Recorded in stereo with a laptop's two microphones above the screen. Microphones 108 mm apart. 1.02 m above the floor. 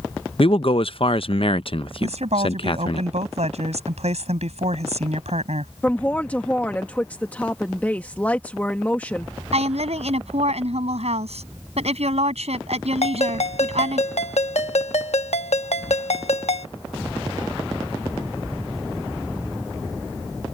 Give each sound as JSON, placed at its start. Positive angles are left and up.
{"t": 0.4, "sound": "a man speaking", "side_deg": 55}
{"t": 2.0, "sound": "a woman speaking", "side_deg": -80}
{"t": 5.8, "sound": "a woman speaking", "side_deg": 15}
{"t": 9.5, "sound": "a woman speaking", "side_deg": -70}
{"t": 13.0, "sound": "a ringtone", "side_deg": 80}